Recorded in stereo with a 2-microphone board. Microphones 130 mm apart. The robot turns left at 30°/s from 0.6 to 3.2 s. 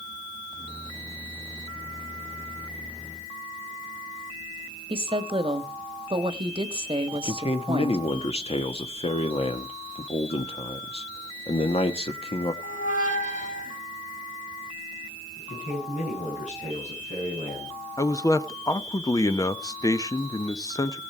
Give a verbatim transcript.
He said little, but what he did say was to the point. Contained many wondrous tales of fairyland and olden times, and the knights of King Arthur. It contained many wondrous tales of fairyland. I was left awkwardly enough stationed in the center.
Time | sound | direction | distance
4.9 | a woman speaking | 45° right (ahead or behind) | 1.0 m
7.1 | a man speaking | 50° left (ahead or behind) | 1.1 m
12.6 | a squeak | 85° left | 1.5 m
15.4 | a man speaking | 70° left (ahead or behind) | 6.5 m
18.0 | a man speaking | 25° left (ahead or behind) | 0.7 m